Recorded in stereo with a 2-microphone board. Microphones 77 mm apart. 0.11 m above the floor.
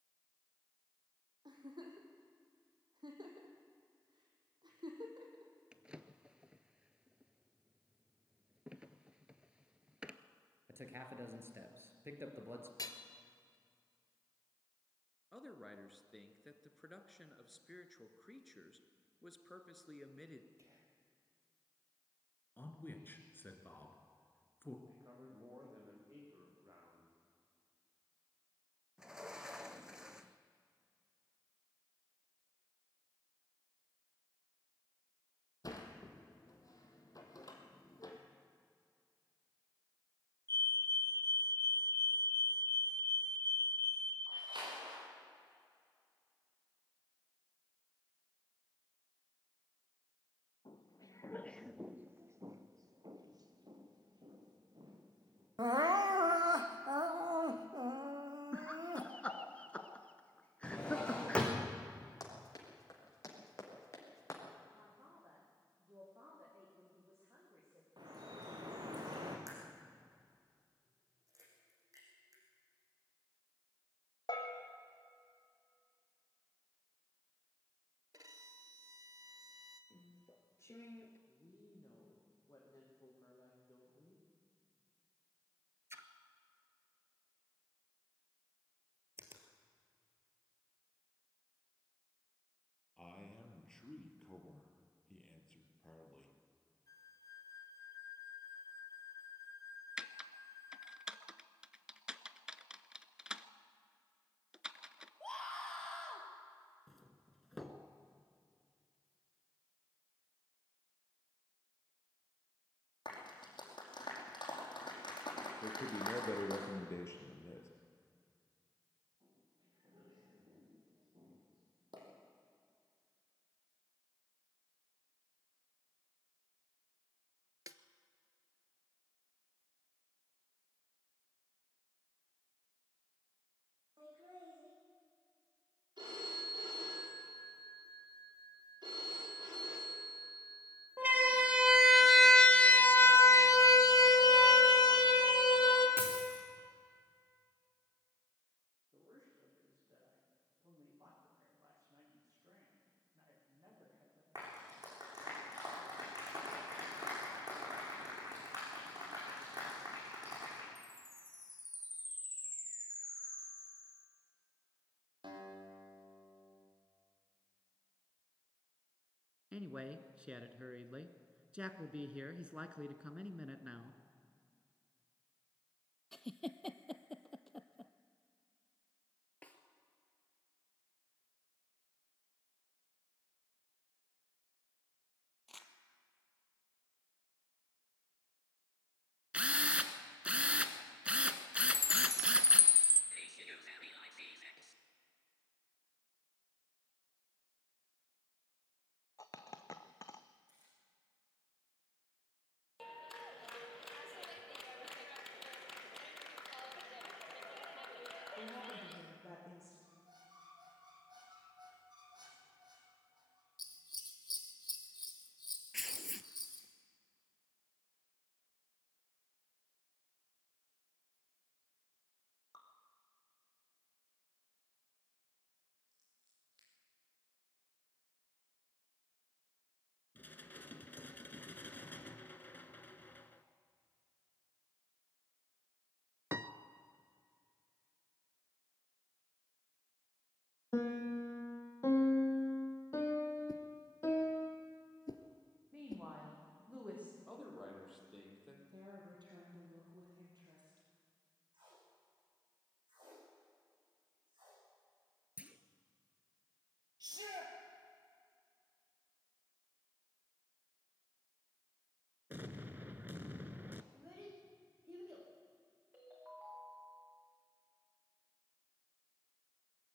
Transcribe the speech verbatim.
I took half a dozen steps, picked up the blood sport. Other writers think that the production of spiritual creatures was purposely omitted. On which, said Bob, for they covered more than an acre of ground. Chewing. We know what men folk are like, don't we? I am Tree Core, he answered proudly. There could be no better recommendation than this. Crazy. Only bought the pair last night in the Strand, and I've never had them. Anyway, she added hurriedly, Jack will be here. He's likely to come any minute now. What happened to him at that instant? Meanwhile, Lewis. Other writers think that Sarah returned the look with interest. Shit! Ready? Here we go.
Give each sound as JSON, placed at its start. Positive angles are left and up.
{"t": 1.4, "sound": "a giggle", "side_deg": -65, "distance_m": 3.0}
{"t": 5.7, "sound": "a drawer", "side_deg": -10, "distance_m": 0.7}
{"t": 10.7, "sound": "a man speaking", "side_deg": -30, "distance_m": 2.0}
{"t": 12.8, "sound": "hammering", "side_deg": 50, "distance_m": 1.3}
{"t": 15.3, "sound": "a man speaking", "side_deg": 0, "distance_m": 1.5}
{"t": 20.6, "sound": "whispering", "side_deg": -40, "distance_m": 3.0}
{"t": 22.6, "sound": "a man speaking", "side_deg": 25, "distance_m": 1.9}
{"t": 24.9, "sound": "a man speaking", "side_deg": -40, "distance_m": 5.0}
{"t": 29.0, "sound": "a sliding door", "side_deg": -5, "distance_m": 1.1}
{"t": 35.6, "sound": "a sliding door", "side_deg": 50, "distance_m": 2.5}
{"t": 40.5, "sound": "a fire alarm", "side_deg": 35, "distance_m": 3.0}
{"t": 44.3, "sound": "a splash", "side_deg": -85, "distance_m": 9.0}
{"t": 50.6, "sound": "footsteps", "side_deg": 65, "distance_m": 1.3}
{"t": 55.6, "sound": "crying", "side_deg": -60, "distance_m": 1.3}
{"t": 58.5, "sound": "laughter", "side_deg": 15, "distance_m": 1.1}
{"t": 60.6, "sound": "a drawer", "side_deg": 10, "distance_m": 3.5}
{"t": 62.2, "sound": "running footsteps", "side_deg": 45, "distance_m": 6.0}
{"t": 64.7, "sound": "a man speaking", "side_deg": -35, "distance_m": 5.0}
{"t": 68.0, "sound": "dripping", "side_deg": -60, "distance_m": 3.5}
{"t": 69.5, "sound": "a crack", "side_deg": -45, "distance_m": 6.0}
{"t": 74.3, "sound": "a bell", "side_deg": 65, "distance_m": 3.5}
{"t": 78.1, "sound": "a violin", "side_deg": -50, "distance_m": 1.4}
{"t": 79.9, "sound": "chewing", "side_deg": 35, "distance_m": 1.5}
{"t": 81.3, "sound": "a woman speaking", "side_deg": 45, "distance_m": 5.5}
{"t": 85.9, "sound": "a splash", "side_deg": -35, "distance_m": 1.1}
{"t": 89.2, "sound": "a finger snap", "side_deg": -35, "distance_m": 1.9}
{"t": 93.0, "sound": "a man speaking", "side_deg": 10, "distance_m": 2.0}
{"t": 96.9, "sound": "a flute", "side_deg": 45, "distance_m": 1.3}
{"t": 100.0, "sound": "typing on a keyboard", "side_deg": -10, "distance_m": 0.6}
{"t": 105.2, "sound": "a scream", "side_deg": 10, "distance_m": 2.5}
{"t": 106.9, "sound": "a doorbell", "side_deg": 0, "distance_m": 1.5}
{"t": 113.0, "sound": "a clap", "side_deg": 75, "distance_m": 4.5}
{"t": 115.6, "sound": "a man speaking", "side_deg": 35, "distance_m": 1.9}
{"t": 119.2, "sound": "footsteps", "side_deg": -60, "distance_m": 7.0}
{"t": 121.9, "sound": "a pop", "side_deg": -75, "distance_m": 4.0}
{"t": 127.7, "sound": "a snare drum", "side_deg": -50, "distance_m": 0.7}
{"t": 134.0, "sound": "laughter", "side_deg": -70, "distance_m": 9.0}
{"t": 136.0, "sound": "a phone ringing", "side_deg": -70, "distance_m": 10.0}
{"t": 141.0, "sound": "a siren", "side_deg": -25, "distance_m": 2.0}
{"t": 146.0, "sound": "a dropped coin", "side_deg": -25, "distance_m": 3.5}
{"t": 148.9, "sound": "a man speaking", "side_deg": -50, "distance_m": 7.5}
{"t": 154.3, "sound": "a clap", "side_deg": -55, "distance_m": 8.5}
{"t": 160.8, "sound": "a chime", "side_deg": -30, "distance_m": 5.5}
{"t": 165.2, "sound": "a guitar", "side_deg": -80, "distance_m": 5.5}
{"t": 169.5, "sound": "a man speaking", "side_deg": -15, "distance_m": 1.1}
{"t": 176.1, "sound": "a giggle", "side_deg": 5, "distance_m": 0.7}
{"t": 179.4, "sound": "a snare drum", "side_deg": 20, "distance_m": 1.7}
{"t": 185.5, "sound": "crumpling", "side_deg": 0, "distance_m": 1.4}
{"t": 189.3, "sound": "a drill", "side_deg": -15, "distance_m": 1.0}
{"t": 191.6, "sound": "a chime", "side_deg": 40, "distance_m": 0.7}
{"t": 193.1, "sound": "whispering", "side_deg": 0, "distance_m": 2.0}
{"t": 199.2, "sound": "a dropped coin", "side_deg": 45, "distance_m": 1.0}
{"t": 200.5, "sound": "a camera shutter", "side_deg": -60, "distance_m": 8.0}
{"t": 202.8, "sound": "a clap", "side_deg": 5, "distance_m": 2.5}
{"t": 208.4, "sound": "a woman speaking", "side_deg": 15, "distance_m": 4.0}
{"t": 209.8, "sound": "a squeak", "side_deg": -65, "distance_m": 3.5}
{"t": 213.6, "sound": "scissors", "side_deg": 60, "distance_m": 2.0}
{"t": 215.7, "sound": "tearing paper", "side_deg": -5, "distance_m": 0.7}
{"t": 222.5, "sound": "dripping", "side_deg": 55, "distance_m": 3.0}
{"t": 225.9, "sound": "scissors", "side_deg": -70, "distance_m": 5.5}
{"t": 230.2, "sound": "dishes clattering", "side_deg": 25, "distance_m": 0.8}
{"t": 236.3, "sound": "a piano", "side_deg": -35, "distance_m": 0.6}
{"t": 240.7, "sound": "a piano", "side_deg": 35, "distance_m": 1.9}
{"t": 243.5, "sound": "a whoosh", "side_deg": 55, "distance_m": 1.3}
{"t": 245.7, "sound": "a woman speaking", "side_deg": -20, "distance_m": 6.0}
{"t": 247.3, "sound": "a man speaking", "side_deg": -5, "distance_m": 5.0}
{"t": 248.7, "sound": "a woman speaking", "side_deg": -65, "distance_m": 4.0}
{"t": 251.5, "sound": "tape being pulled", "side_deg": -75, "distance_m": 9.0}
{"t": 255.4, "sound": "a clunk", "side_deg": -20, "distance_m": 1.0}
{"t": 257.0, "sound": "a shout", "side_deg": -60, "distance_m": 3.0}
{"t": 262.3, "sound": "an explosion", "side_deg": -25, "distance_m": 0.8}
{"t": 263.9, "sound": "a child speaking", "side_deg": -35, "distance_m": 7.5}
{"t": 265.9, "sound": "a ringtone", "side_deg": -30, "distance_m": 8.0}